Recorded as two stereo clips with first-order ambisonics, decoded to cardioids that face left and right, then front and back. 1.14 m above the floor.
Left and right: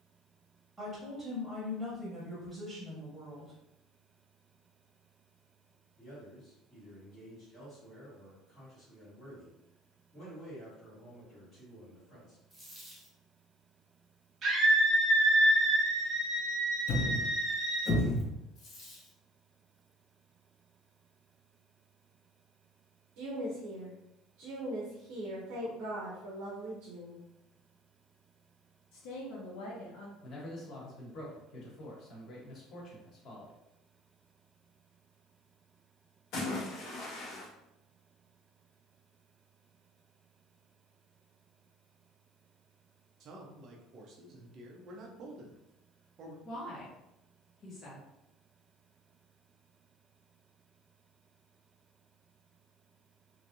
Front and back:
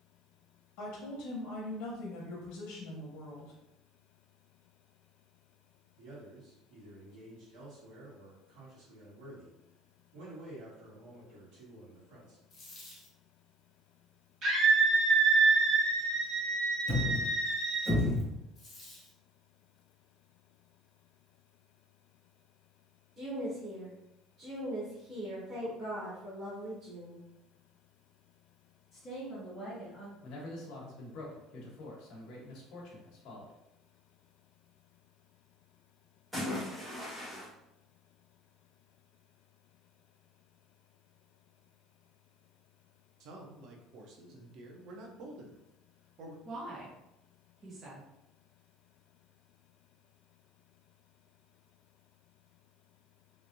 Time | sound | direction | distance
0.8 | a woman speaking | 5° right | 0.9 m
6.0 | a man speaking | 175° left | 1.6 m
12.5 | a dropped coin | 20° right | 0.9 m
14.4 | a scream | 145° right | 1.0 m
16.9 | a thud | 65° left | 0.5 m
18.6 | a dropped coin | 60° left | 1.3 m
23.2 | a woman speaking | 110° right | 0.8 m
28.9 | a woman speaking | 80° left | 0.8 m
30.2 | a man speaking | 35° left | 1.0 m
36.3 | a splash | 90° left | 1.0 m
43.2 | a man speaking | 140° right | 0.7 m
46.5 | a woman speaking | 125° left | 0.7 m